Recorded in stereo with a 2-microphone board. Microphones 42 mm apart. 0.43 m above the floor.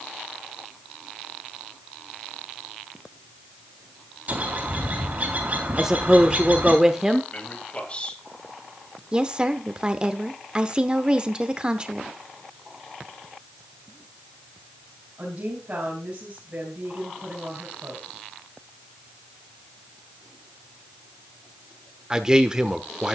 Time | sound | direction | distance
4.3 | a bird | 45° right (ahead or behind) | 3.5 m
5.8 | a woman speaking | 15° right (ahead or behind) | 0.8 m
7.3 | a man speaking | 30° left (ahead or behind) | 2.5 m
9.1 | a woman speaking | 25° right (ahead or behind) | 0.8 m
15.2 | a woman speaking | 35° right (ahead or behind) | 3.5 m
22.1 | a man speaking | 20° right (ahead or behind) | 0.9 m